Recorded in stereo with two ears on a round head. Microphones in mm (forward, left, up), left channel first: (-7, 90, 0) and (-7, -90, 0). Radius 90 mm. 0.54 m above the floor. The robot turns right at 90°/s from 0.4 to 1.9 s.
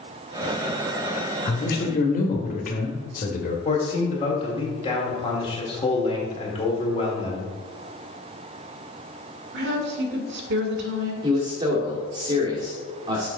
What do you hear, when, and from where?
1.4 s a man speaking: 85° left, 1.0 m; by 3.5 s 125° left, 1.0 m
3.6 s a man speaking: 30° left (ahead or behind), 1.7 m
9.5 s a woman speaking: 60° right (ahead or behind), 1.7 m
11.2 s a man speaking: 20° right (ahead or behind), 1.6 m